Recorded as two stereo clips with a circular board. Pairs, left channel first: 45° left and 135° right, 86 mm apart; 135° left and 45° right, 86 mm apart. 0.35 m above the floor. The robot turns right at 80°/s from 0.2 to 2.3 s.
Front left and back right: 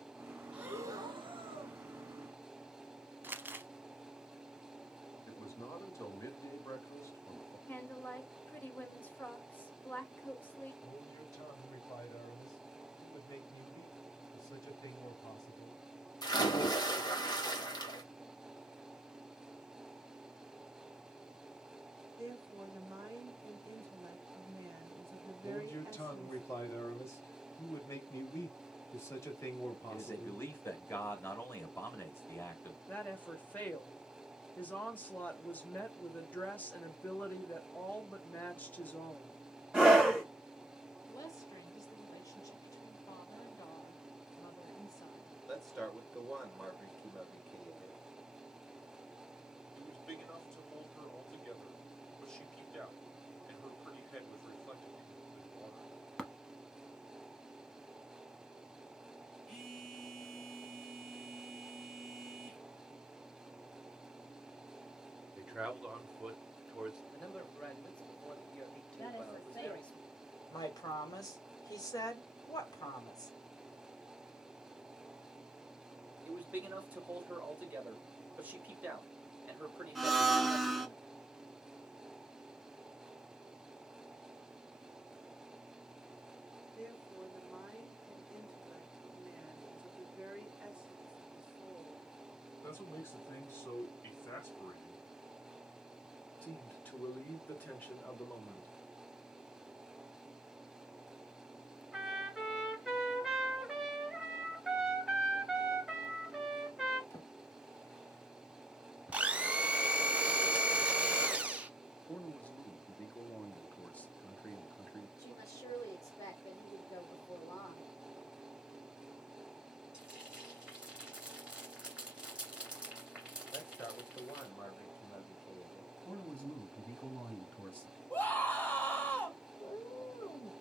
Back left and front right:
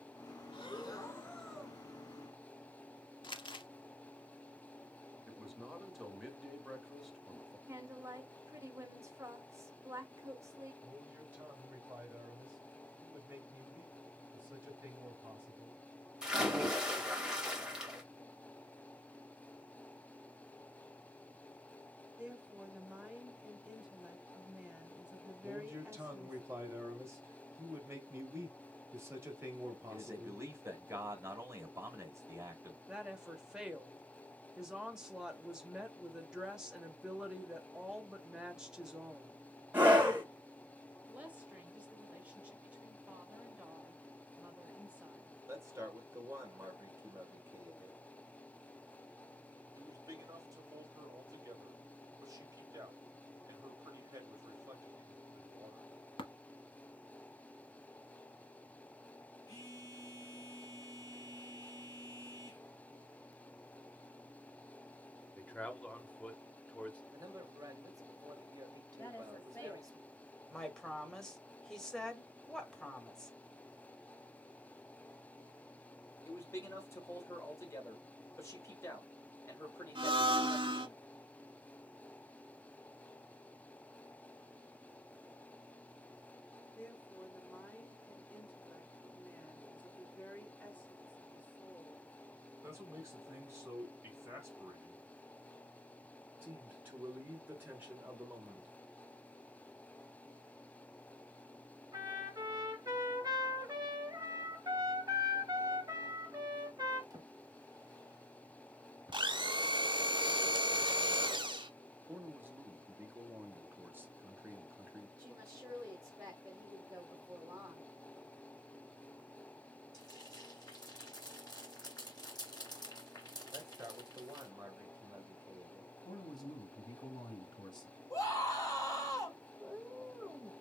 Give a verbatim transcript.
It was not until midday breakfast on the candlelight, pretty women's frocks, black coat sleeve. Hold your tongue, replied Aramis. You would make me weep if such a thing were possible. Therefore, the mind and intellect of man is of the very Hold your essence. tongue, replied Aramis. You would make me weep if such a thing were possible. It is a belief that God not only abominates the act of... That effort failed. His onslaught was met with address and ability that all but matched his own. Less strained is the relationship between father and daughter, mother and son. Let's start with the one, Marguerite qui m'a piqué. It was big enough to hold her altogether, but she peeked out, and her pretty head was reflected in the water. They traveled on foot towards the number of graduates before the year eighteen twelve was very small. My promise, he said. What promise? It was big enough to hold her altogether, but she peeped out, and her pretty head was Therefore, the mind and intellect of man is of the very essence of his soul. That's what makes the thing so exasperating. Seemed to relieve the tension of the moment. Gordon was moved to be going towards the country and country. She must surely expect that he would go before long. Let's start with the one, Marguerite. Gordon was moved to be going towards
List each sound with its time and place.
0.5 s breathing: 150° left, 0.9 m; by 1.8 s 110° right, 0.9 m
3.2 s crumpling: 160° left, 0.5 m
5.3 s a man speaking: 45° left, 1.1 m
7.7 s a woman speaking: 15° right, 1.2 m
10.8 s a man speaking: 15° left, 2.0 m
16.2 s a splash: 35° left, 1.1 m
22.2 s a woman speaking: 115° right, 1.0 m
25.4 s a man speaking: straight ahead, 1.5 m
29.9 s a man speaking: 5° right, 1.4 m
32.9 s a woman speaking: 20° left, 0.9 m
39.7 s a scream: 65° right, 1.4 m
41.1 s a woman speaking: 20° left, 1.3 m
45.5 s a man speaking: 40° right, 1.2 m
49.8 s a man speaking: 35° right, 1.6 m
56.2 s tapping: 125° left, 0.8 m
59.5 s a phone buzzing: 130° left, 1.8 m
65.3 s a man speaking: 170° left, 0.8 m
67.1 s a man speaking: 30° right, 1.2 m
69.0 s a woman speaking: 90° left, 1.1 m
70.5 s a woman speaking: 55° left, 1.2 m
76.2 s a man speaking: 165° left, 1.4 m
80.0 s a blender: 45° right, 0.5 m
86.8 s a woman speaking: 165° left, 1.0 m
92.6 s a man speaking: straight ahead, 1.6 m
96.4 s a man speaking: 10° right, 1.0 m
101.9 s a trumpet: 50° right, 1.9 m
107.1 s a drawer: 5° right, 1.3 m
109.1 s a blender: 60° right, 0.5 m
112.1 s a man speaking: 10° right, 0.9 m
115.2 s a woman speaking: 10° left, 1.7 m
119.9 s frying: 150° left, 2.0 m
123.5 s a man speaking: 5° right, 1.8 m
126.0 s a man speaking: 120° left, 2 m
128.1 s a scream: 105° left, 1.3 m
129.6 s a cat meowing: 55° left, 0.6 m